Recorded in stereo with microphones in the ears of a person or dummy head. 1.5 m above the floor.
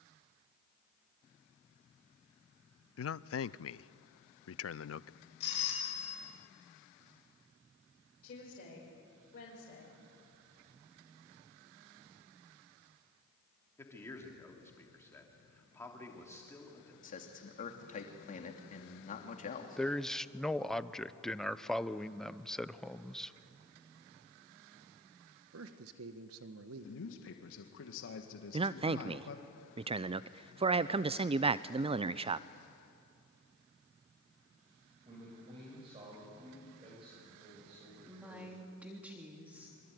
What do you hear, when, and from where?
3.0 s a man speaking: 60° left (ahead or behind), 0.5 m
5.4 s a doorbell: 45° left (ahead or behind), 9.5 m
8.2 s a woman speaking: 55° left (ahead or behind), 5.5 m
13.8 s a man speaking: 5° left (ahead or behind), 3 m
17.0 s a man speaking: 30° left (ahead or behind), 2.5 m
19.8 s a man speaking: 5° left (ahead or behind), 0.7 m
25.5 s a man speaking: 75° right (ahead or behind), 1.5 m
26.8 s a man speaking: 80° left, 1.8 m
28.5 s a man speaking: 35° right (ahead or behind), 0.6 m
35.0 s a man speaking: 25° right (ahead or behind), 6.5 m
38.1 s a woman speaking: 10° right (ahead or behind), 3 m